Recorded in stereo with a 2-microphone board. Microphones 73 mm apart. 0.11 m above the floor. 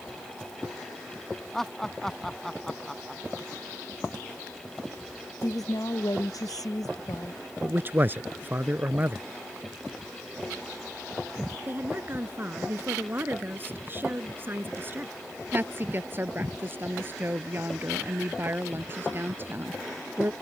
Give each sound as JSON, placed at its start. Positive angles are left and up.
{"t": 1.5, "sound": "laughter", "side_deg": 5}
{"t": 5.4, "sound": "a woman speaking", "side_deg": 60}
{"t": 7.6, "sound": "a man speaking", "side_deg": -30}
{"t": 11.7, "sound": "a woman speaking", "side_deg": -30}
{"t": 15.5, "sound": "a woman speaking", "side_deg": -30}